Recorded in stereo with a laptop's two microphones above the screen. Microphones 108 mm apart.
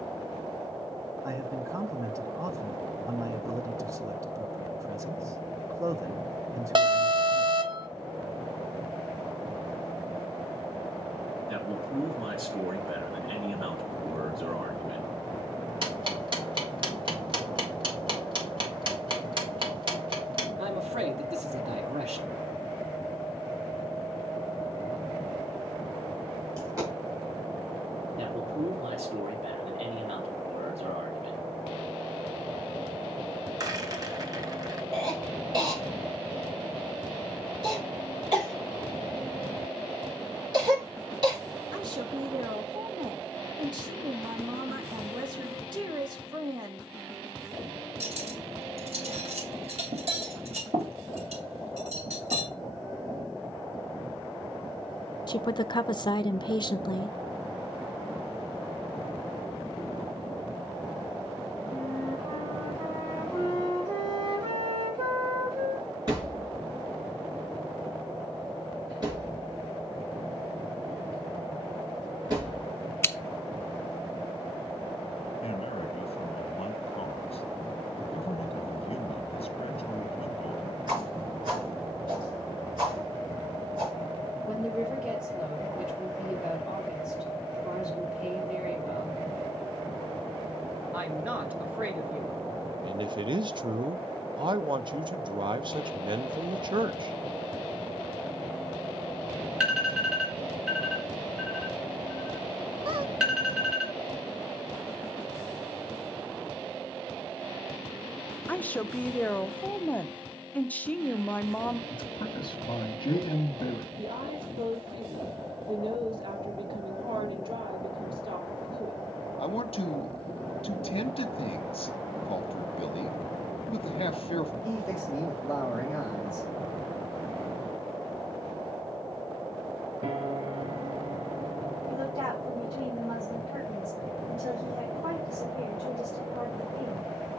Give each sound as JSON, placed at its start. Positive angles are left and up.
{"t": 1.2, "sound": "a man speaking", "side_deg": -30, "distance_m": 0.8}
{"t": 6.8, "sound": "an alarm", "side_deg": -50, "distance_m": 0.6}
{"t": 11.5, "sound": "a man speaking", "side_deg": -55, "distance_m": 4.0}
{"t": 15.8, "sound": "ticking", "side_deg": -50, "distance_m": 1.7}
{"t": 20.6, "sound": "a man speaking", "side_deg": -85, "distance_m": 1.8}
{"t": 26.6, "sound": "a dropped coin", "side_deg": -30, "distance_m": 4.5}
{"t": 28.2, "sound": "a man speaking", "side_deg": -80, "distance_m": 2.5}
{"t": 33.6, "sound": "a rattle", "side_deg": -35, "distance_m": 1.0}
{"t": 34.9, "sound": "a cough", "side_deg": -45, "distance_m": 5.5}
{"t": 41.7, "sound": "a woman speaking", "side_deg": -45, "distance_m": 2.5}
{"t": 48.0, "sound": "cutlery clinking", "side_deg": -85, "distance_m": 3.0}
{"t": 55.3, "sound": "a woman speaking", "side_deg": 45, "distance_m": 0.6}
{"t": 61.7, "sound": "a flute", "side_deg": -40, "distance_m": 4.5}
{"t": 66.1, "sound": "a thud", "side_deg": -40, "distance_m": 6.0}
{"t": 73.0, "sound": "scissors", "side_deg": 25, "distance_m": 0.6}
{"t": 75.4, "sound": "a man speaking", "side_deg": 65, "distance_m": 1.2}
{"t": 80.9, "sound": "a whoosh", "side_deg": -45, "distance_m": 4.5}
{"t": 84.5, "sound": "a woman speaking", "side_deg": -10, "distance_m": 4.5}
{"t": 90.9, "sound": "a woman speaking", "side_deg": -15, "distance_m": 1.2}
{"t": 92.8, "sound": "a man speaking", "side_deg": -45, "distance_m": 0.6}
{"t": 99.6, "sound": "an alarm", "side_deg": -10, "distance_m": 4.5}
{"t": 102.8, "sound": "a squeak", "side_deg": -55, "distance_m": 0.7}
{"t": 108.5, "sound": "a woman speaking", "side_deg": 15, "distance_m": 0.5}
{"t": 111.9, "sound": "a man speaking", "side_deg": 40, "distance_m": 1.2}
{"t": 114.0, "sound": "a woman speaking", "side_deg": -55, "distance_m": 3.0}
{"t": 119.4, "sound": "a man speaking", "side_deg": 60, "distance_m": 0.9}
{"t": 124.6, "sound": "a man speaking", "side_deg": -10, "distance_m": 1.7}
{"t": 130.0, "sound": "a piano", "side_deg": -55, "distance_m": 1.8}
{"t": 131.9, "sound": "a woman speaking", "side_deg": -50, "distance_m": 3.0}